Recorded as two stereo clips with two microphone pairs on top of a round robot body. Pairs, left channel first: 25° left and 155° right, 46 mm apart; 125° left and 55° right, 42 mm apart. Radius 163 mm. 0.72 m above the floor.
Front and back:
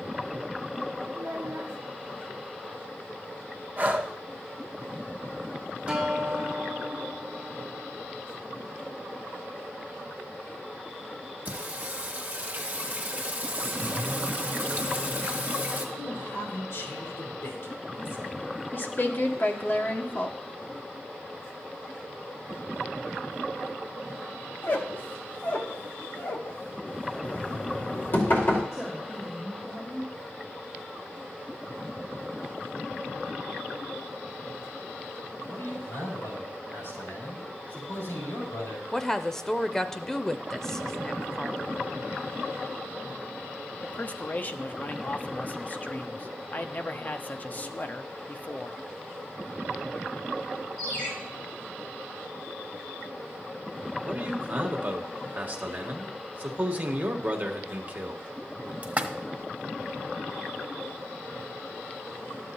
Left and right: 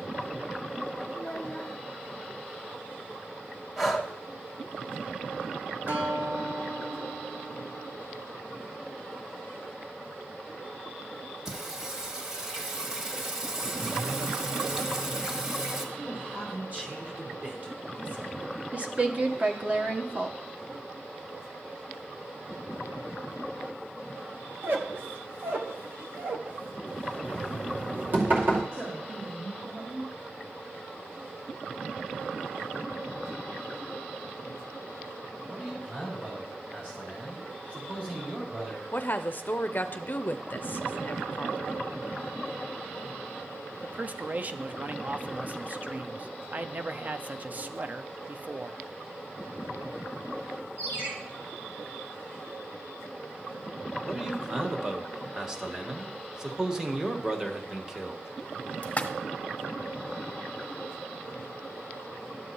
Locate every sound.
1.1 s a child speaking: 140° right, 1.1 m
3.8 s breathing: 130° right, 1.4 m
5.9 s a guitar: 85° right, 3.5 m
11.4 s singing: 120° right, 1.8 m
15.9 s a man speaking: straight ahead, 2.5 m
18.7 s a woman speaking: 10° right, 1.4 m
24.6 s a squeak: 15° right, 1.0 m
27.2 s knocking: 15° right, 2.5 m
28.7 s a woman speaking: 75° right, 3 m
35.5 s a man speaking: straight ahead, 5.5 m
38.9 s a woman speaking: 100° left, 0.7 m
43.8 s a man speaking: 20° right, 0.8 m
50.8 s a ringtone: 45° right, 5.5 m
54.0 s a man speaking: 125° right, 1.5 m
58.8 s a splash: 175° left, 1.2 m